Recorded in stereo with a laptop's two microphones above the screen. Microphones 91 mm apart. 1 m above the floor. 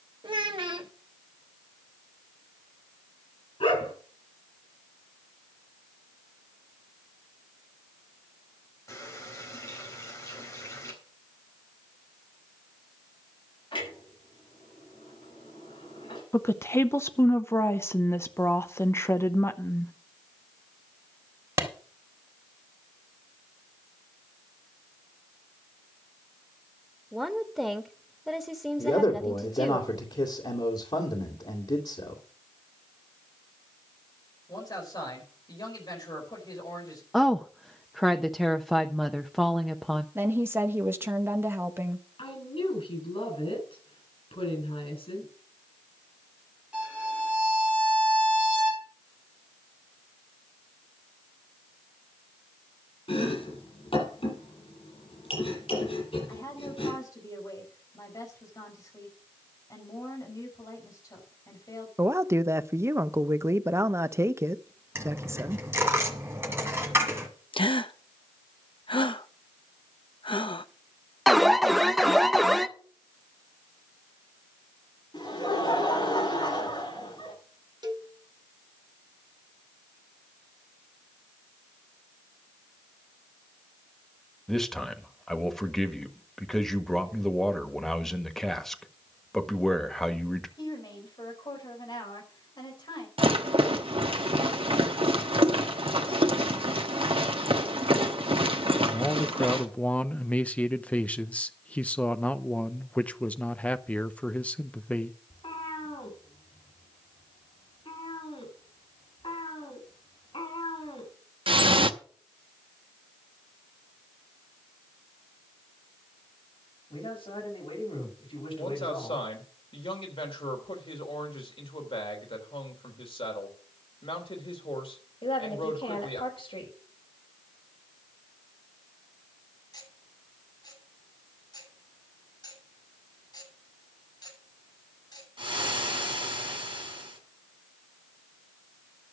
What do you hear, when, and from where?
0.2 s a child speaking: 65° right (ahead or behind), 1.1 m
3.6 s a dog barking: 80° left, 5.5 m
8.9 s a running tap: 40° left (ahead or behind), 4 m
13.7 s a clunk: 70° left (ahead or behind), 7 m
16.3 s a woman speaking: 25° left (ahead or behind), 0.7 m
21.6 s a clap: 35° right (ahead or behind), 1.8 m
27.1 s a woman speaking: 5° right (ahead or behind), 1.5 m
28.8 s a man speaking: 65° left (ahead or behind), 2.5 m
34.5 s a man speaking: 50° left (ahead or behind), 4.5 m
37.1 s a woman speaking: centre (ahead or behind), 0.8 m
40.1 s a woman speaking: 25° right (ahead or behind), 0.9 m
42.2 s a woman speaking: 85° left, 8 m
46.7 s a violin: 10° right (ahead or behind), 3 m
53.1 s chopping: 80° left, 7 m
56.3 s a woman speaking: 40° left (ahead or behind), 4.5 m
62.0 s a man speaking: 30° right (ahead or behind), 0.7 m
65.0 s a dropped coin: 25° right (ahead or behind), 1.7 m
67.5 s a gasp: 65° left (ahead or behind), 0.7 m
71.3 s an alarm: centre (ahead or behind), 0.6 m
75.1 s laughter: 55° left (ahead or behind), 8 m
77.8 s a cowbell: 50° right (ahead or behind), 1.2 m
84.5 s a man speaking: 5° left (ahead or behind), 1.6 m
90.6 s a woman speaking: 60° left (ahead or behind), 4.5 m
93.2 s a rattle: 85° right, 1.3 m
98.9 s a man speaking: 15° left (ahead or behind), 0.5 m
105.3 s a cat meowing: 80° left, 3.5 m
111.5 s dripping: 70° right (ahead or behind), 0.7 m
116.9 s a man speaking: 80° left, 7 m
118.6 s a man speaking: 85° left, 3 m
125.2 s a woman speaking: 80° left, 5 m
129.7 s ticking: 50° left (ahead or behind), 7.5 m
135.4 s frying: 60° right (ahead or behind), 2 m